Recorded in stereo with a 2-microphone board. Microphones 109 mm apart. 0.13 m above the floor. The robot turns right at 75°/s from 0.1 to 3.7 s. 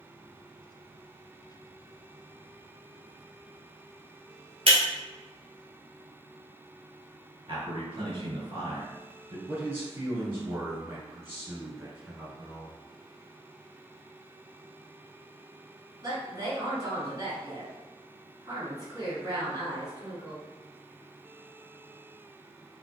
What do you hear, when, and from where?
4.7 s breaking glass: 60° right (ahead or behind), 0.8 m
7.5 s a man speaking: 45° right (ahead or behind), 1.6 m
9.5 s a man speaking: 20° right (ahead or behind), 1.2 m
16.0 s a woman speaking: 35° right (ahead or behind), 1.9 m